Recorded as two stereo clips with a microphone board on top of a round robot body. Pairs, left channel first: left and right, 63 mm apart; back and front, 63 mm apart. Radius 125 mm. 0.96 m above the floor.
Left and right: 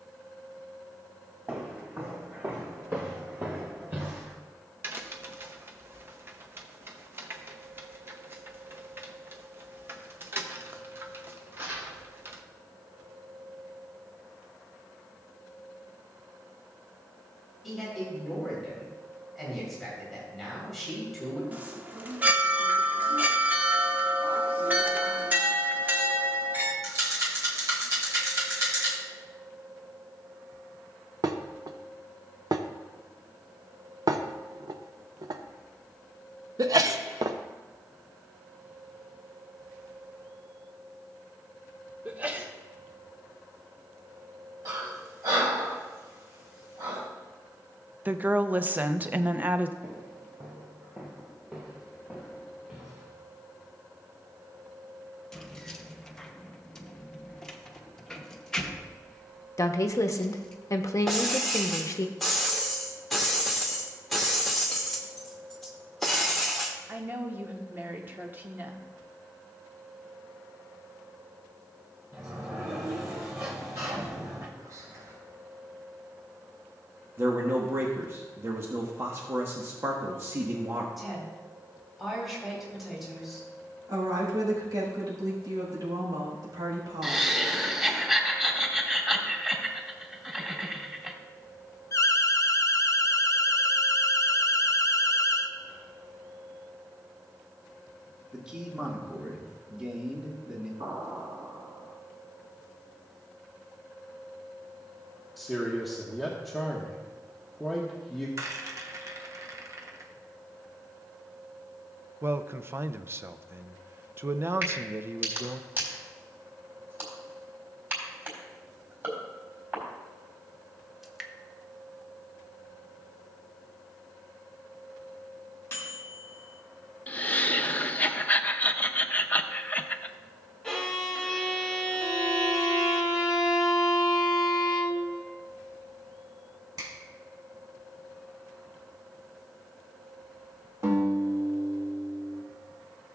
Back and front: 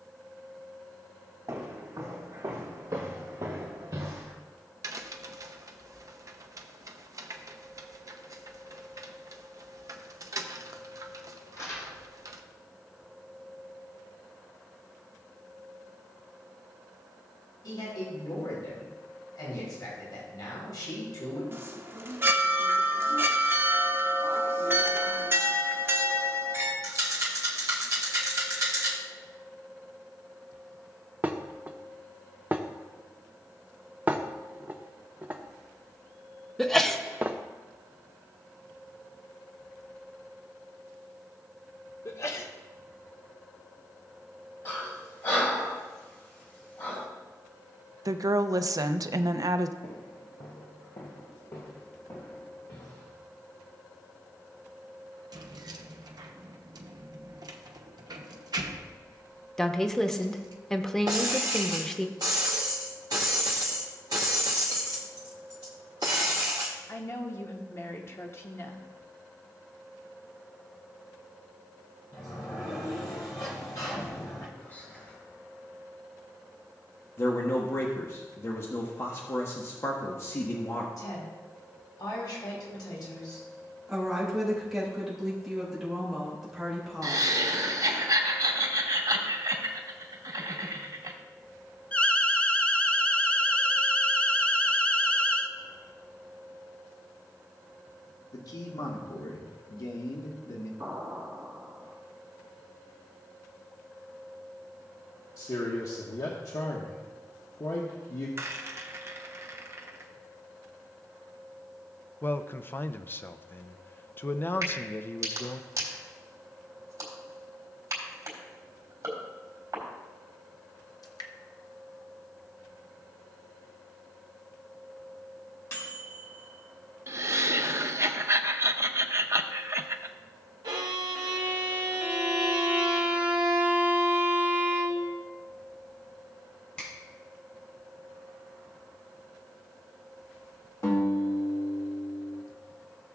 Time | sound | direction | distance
1.5 | footsteps | 35° right | 3.5 m
4.8 | a crack | 35° right | 0.7 m
11.6 | crumpling | 145° right | 3.5 m
17.6 | a man speaking | straight behind | 4 m
21.5 | a chime | 40° right | 1.1 m
26.8 | a rattle | 45° right | 1.3 m
31.2 | dishes clattering | 65° right | 0.5 m
36.6 | a sneeze | 95° right | 0.8 m
42.0 | a sneeze | 150° right | 1.5 m
44.6 | breathing | 130° right | 1.7 m
48.0 | a woman speaking | 30° right | 0.5 m
49.8 | footsteps | 170° right | 1.1 m
55.3 | keys jangling | 10° left | 0.8 m
59.6 | a woman speaking | 100° left | 0.9 m
61.1 | breaking glass | 5° left | 0.6 m
66.9 | a woman speaking | 145° right | 1.4 m
72.1 | a sliding door | 140° right | 0.8 m
74.6 | whispering | 115° right | 4 m
77.2 | a man speaking | 135° right | 1.2 m
81.0 | a woman speaking | straight behind | 4.5 m
83.9 | a woman speaking | 85° right | 4 m
87.0 | laughter | 10° right | 2 m
91.9 | an alarm | 115° left | 0.6 m
98.3 | a man speaking | 165° right | 2.0 m
100.8 | an explosion | 65° right | 2.5 m
105.4 | a man speaking | straight behind | 1.2 m
108.4 | a rattle | 50° right | 0.9 m
112.2 | a man speaking | 130° right | 0.6 m
114.6 | a crack | 35° right | 3.5 m
121.0 | dripping | 175° right | 0.9 m
125.7 | a microwave | 135° left | 1.7 m
127.1 | laughter | 30° left | 0.7 m
130.6 | a violin | 5° left | 1.4 m
132.0 | a violin | 70° left | 0.8 m
136.8 | a finger snap | 105° right | 3.5 m
140.8 | a guitar | 135° right | 1.6 m